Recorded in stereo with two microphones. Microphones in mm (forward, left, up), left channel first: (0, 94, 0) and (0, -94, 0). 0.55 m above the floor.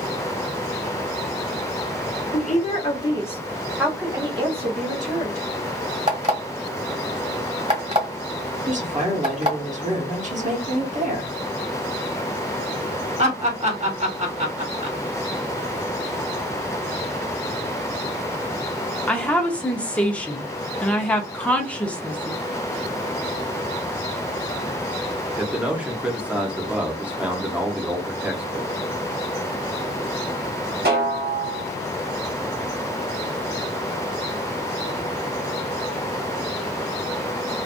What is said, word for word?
In either of these, how can any answer be returned? There's a fire ledger in this room, and she's making it there. I have a sensation, and I have consciousness. That the notion criticized above is found in all the older textbooks.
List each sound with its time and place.
2.3 s a woman speaking: 45° left (ahead or behind), 0.9 m; by 5.5 s 45° right (ahead or behind), 1.3 m
6.1 s an alarm clock: 35° right (ahead or behind), 1.6 m
8.7 s a woman speaking: 40° right (ahead or behind), 0.9 m
13.2 s laughter: 40° right (ahead or behind), 1.6 m
19.1 s a woman speaking: 5° left (ahead or behind), 0.8 m
25.4 s a man speaking: 5° right (ahead or behind), 0.8 m
30.9 s a snare drum: 55° right (ahead or behind), 1.1 m